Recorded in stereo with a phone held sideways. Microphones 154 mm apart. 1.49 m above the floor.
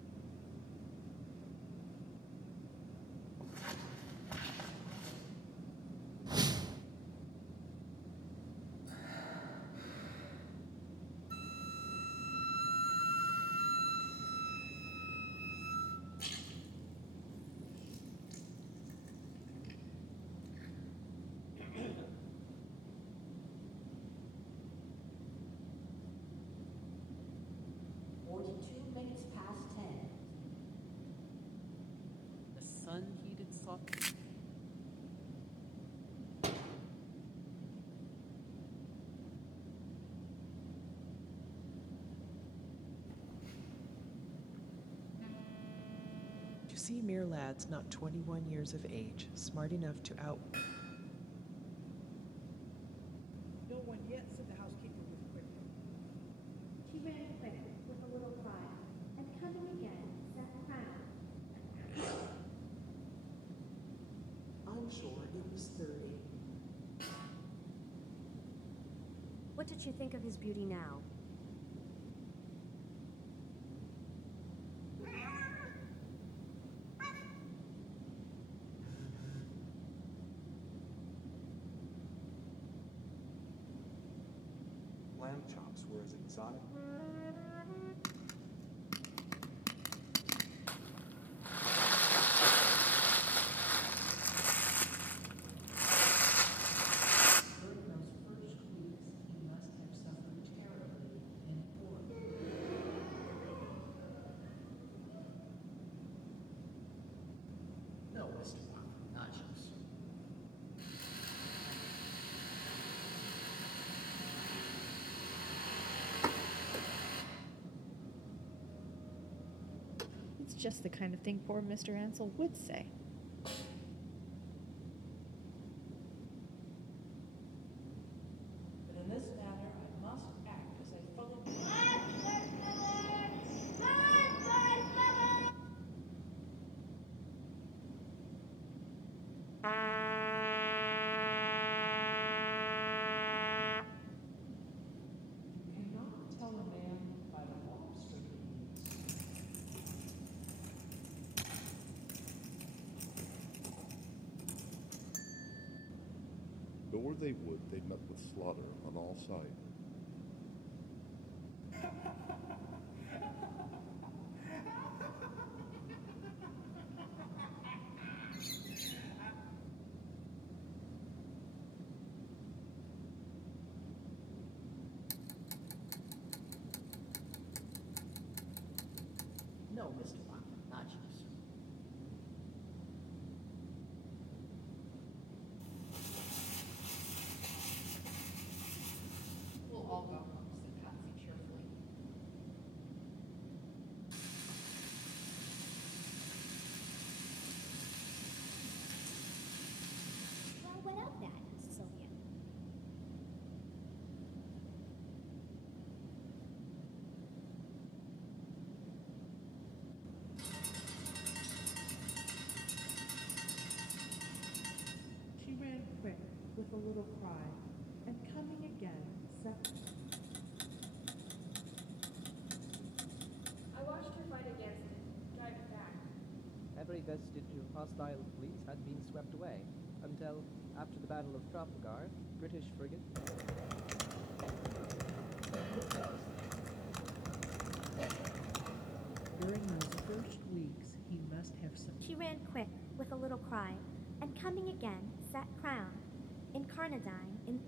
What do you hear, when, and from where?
3.4 s scissors: 10° left (ahead or behind), 7.5 m
6.3 s a whoosh: 25° right (ahead or behind), 0.7 m
8.8 s breathing: 80° left, 7.5 m
11.3 s a flute: 80° right, 1.1 m
16.2 s a splash: 85° left, 4 m
21.6 s a cough: 55° left (ahead or behind), 4 m
28.2 s a woman speaking: 30° left (ahead or behind), 9 m
32.5 s a woman speaking: 10° right (ahead or behind), 1.6 m
33.9 s chopping: centre (ahead or behind), 0.5 m
36.4 s a door slam: 45° right (ahead or behind), 2 m
43.1 s a phone buzzing: 80° left, 8 m
46.7 s a woman speaking: 5° right (ahead or behind), 1.1 m
50.5 s hammering: 70° left (ahead or behind), 3.5 m
53.7 s a woman speaking: 65° right (ahead or behind), 2.5 m
56.9 s a woman speaking: 60° left (ahead or behind), 4.5 m
61.5 s a zipper: 80° left, 7.5 m
64.7 s a woman speaking: 25° left (ahead or behind), 4.5 m
67.0 s a snare drum: 70° left (ahead or behind), 9 m
69.6 s a woman speaking: 15° left (ahead or behind), 1.1 m
75.0 s a cat meowing: 5° right (ahead or behind), 5.5 m
78.8 s a phone buzzing: 80° left, 6.5 m
85.2 s a man speaking: 25° left (ahead or behind), 2.5 m
86.7 s a flute: 5° left (ahead or behind), 1.1 m
88.0 s tapping: 20° left (ahead or behind), 1.1 m
90.7 s crumpling: 10° left (ahead or behind), 0.8 m
97.5 s a woman speaking: 40° left (ahead or behind), 8 m
102.1 s a gasp: 75° left (ahead or behind), 5.5 m
108.1 s a man speaking: 75° left (ahead or behind), 7.5 m
110.8 s sawing: 70° left (ahead or behind), 4.5 m
116.2 s a pop: 20° right (ahead or behind), 1.9 m
120.4 s a woman speaking: 55° right (ahead or behind), 0.7 m
123.5 s a snare drum: 35° left (ahead or behind), 2.5 m
128.9 s a woman speaking: 50° left (ahead or behind), 7 m
131.5 s a shout: 50° left (ahead or behind), 0.6 m
139.6 s a trumpet: 15° left (ahead or behind), 0.8 m
145.5 s a woman speaking: 45° left (ahead or behind), 6.5 m
148.8 s typing on a keyboard: 50° left (ahead or behind), 7 m
155.1 s a bell: 35° left (ahead or behind), 2 m
156.9 s a man speaking: 55° left (ahead or behind), 0.7 m
161.7 s laughter: 65° left (ahead or behind), 4.5 m
168.3 s a bird: 70° left (ahead or behind), 1.8 m
175.1 s ticking: 20° left (ahead or behind), 1.0 m
179.7 s a man speaking: 10° right (ahead or behind), 2 m
185.6 s crumpling: 45° left (ahead or behind), 3 m
189.7 s a woman speaking: 55° left (ahead or behind), 9.5 m
194.1 s frying: 25° left (ahead or behind), 7.5 m
200.6 s a woman speaking: 45° right (ahead or behind), 1.9 m
210.4 s a bird: centre (ahead or behind), 6 m
215.4 s a woman speaking: 60° left (ahead or behind), 1.9 m
219.6 s ticking: 10° right (ahead or behind), 2.5 m
223.7 s a woman speaking: 35° left (ahead or behind), 8.5 m
226.8 s a man speaking: 5° left (ahead or behind), 0.5 m
233.2 s typing on a keyboard: centre (ahead or behind), 2 m
239.3 s a woman speaking: 65° left (ahead or behind), 0.9 m
242.0 s a woman speaking: 10° left (ahead or behind), 1.2 m